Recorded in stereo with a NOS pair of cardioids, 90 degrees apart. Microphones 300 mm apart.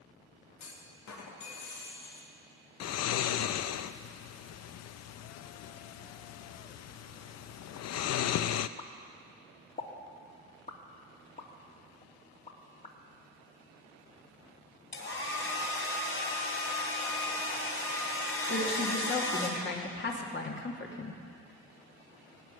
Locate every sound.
0.6 s a clunk: 70° left, 2.5 m
2.8 s snoring: 60° left, 0.6 m
8.8 s a pop: 25° left, 2 m
14.9 s a hair dryer: 45° left, 3.5 m
18.5 s a woman speaking: 40° left, 2.5 m